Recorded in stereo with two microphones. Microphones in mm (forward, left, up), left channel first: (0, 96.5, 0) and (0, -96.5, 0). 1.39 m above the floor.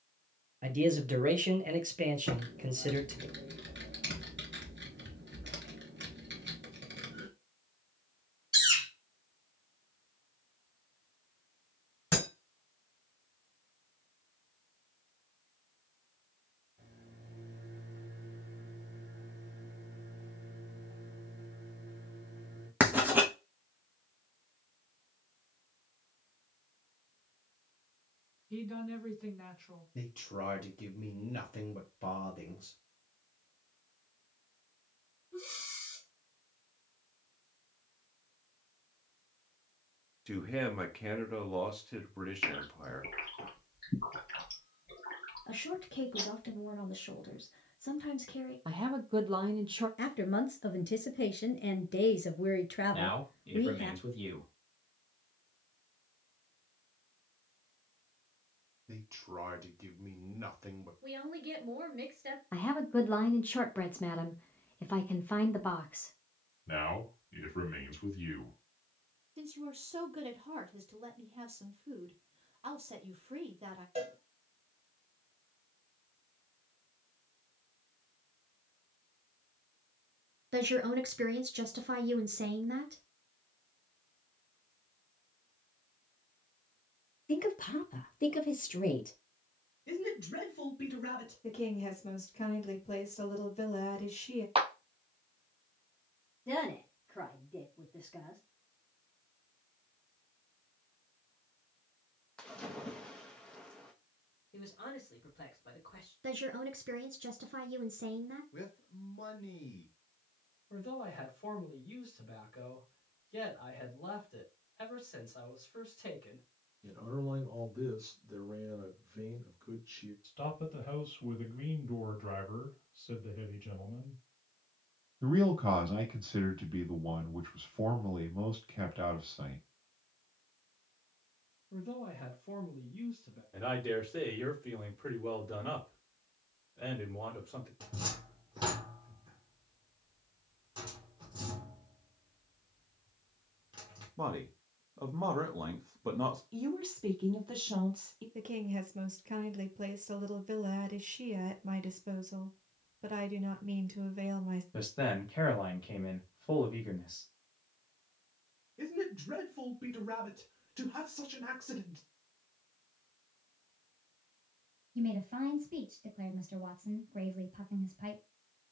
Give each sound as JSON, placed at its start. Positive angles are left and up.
{"t": 0.6, "sound": "a man speaking", "side_deg": -40, "distance_m": 0.7}
{"t": 2.3, "sound": "typing on a keyboard", "side_deg": -70, "distance_m": 0.9}
{"t": 8.5, "sound": "a bird", "side_deg": -20, "distance_m": 1.3}
{"t": 12.1, "sound": "breaking glass", "side_deg": 10, "distance_m": 1.9}
{"t": 16.8, "sound": "a microwave", "side_deg": -70, "distance_m": 1.5}
{"t": 22.8, "sound": "writing", "side_deg": -10, "distance_m": 0.8}
{"t": 28.5, "sound": "a woman speaking", "side_deg": 0, "distance_m": 2.0}
{"t": 29.9, "sound": "a man speaking", "side_deg": 40, "distance_m": 1.0}
{"t": 35.3, "sound": "breathing", "side_deg": 15, "distance_m": 1.5}
{"t": 40.3, "sound": "a man speaking", "side_deg": 0, "distance_m": 1.0}
{"t": 42.4, "sound": "a gasp", "side_deg": 55, "distance_m": 2.0}
{"t": 45.5, "sound": "a woman speaking", "side_deg": 75, "distance_m": 1.1}
{"t": 48.6, "sound": "a woman speaking", "side_deg": -25, "distance_m": 0.8}
{"t": 50.0, "sound": "a woman speaking", "side_deg": 65, "distance_m": 0.7}
{"t": 52.9, "sound": "a man speaking", "side_deg": 30, "distance_m": 1.5}
{"t": 58.9, "sound": "a man speaking", "side_deg": -15, "distance_m": 1.1}
{"t": 61.0, "sound": "a woman speaking", "side_deg": -55, "distance_m": 1.1}
{"t": 62.5, "sound": "a woman speaking", "side_deg": 10, "distance_m": 0.9}
{"t": 66.7, "sound": "a man speaking", "side_deg": 55, "distance_m": 1.9}
{"t": 69.4, "sound": "a woman speaking", "side_deg": -30, "distance_m": 1.0}
{"t": 74.0, "sound": "a cowbell", "side_deg": -30, "distance_m": 1.2}
{"t": 80.5, "sound": "a woman speaking", "side_deg": -65, "distance_m": 0.8}
{"t": 87.3, "sound": "a woman speaking", "side_deg": 45, "distance_m": 0.6}
{"t": 89.9, "sound": "a man speaking", "side_deg": 70, "distance_m": 1.9}
{"t": 91.4, "sound": "a woman speaking", "side_deg": 35, "distance_m": 1.5}
{"t": 94.5, "sound": "a clap", "side_deg": -30, "distance_m": 0.7}
{"t": 96.5, "sound": "a woman speaking", "side_deg": 10, "distance_m": 1.2}
{"t": 102.4, "sound": "a splash", "side_deg": 5, "distance_m": 0.9}
{"t": 104.5, "sound": "a man speaking", "side_deg": 60, "distance_m": 1.8}
{"t": 106.2, "sound": "a woman speaking", "side_deg": -85, "distance_m": 0.6}
{"t": 108.5, "sound": "a man speaking", "side_deg": 75, "distance_m": 1.1}
{"t": 110.7, "sound": "a man speaking", "side_deg": 70, "distance_m": 1.9}
{"t": 116.8, "sound": "a man speaking", "side_deg": -15, "distance_m": 1.6}
{"t": 120.2, "sound": "a man speaking", "side_deg": 45, "distance_m": 1.8}
{"t": 125.2, "sound": "a man speaking", "side_deg": -25, "distance_m": 1.2}
{"t": 131.7, "sound": "a man speaking", "side_deg": 50, "distance_m": 1.2}
{"t": 133.5, "sound": "a man speaking", "side_deg": 10, "distance_m": 1.8}
{"t": 137.8, "sound": "a cupboard door", "side_deg": -25, "distance_m": 1.3}
{"t": 144.2, "sound": "a man speaking", "side_deg": -20, "distance_m": 0.8}
{"t": 146.5, "sound": "a woman speaking", "side_deg": -25, "distance_m": 1.0}
{"t": 148.3, "sound": "a woman speaking", "side_deg": -40, "distance_m": 0.6}
{"t": 154.7, "sound": "a man speaking", "side_deg": 25, "distance_m": 1.3}
{"t": 158.8, "sound": "a man speaking", "side_deg": -15, "distance_m": 1.2}
{"t": 164.9, "sound": "a woman speaking", "side_deg": -45, "distance_m": 1.3}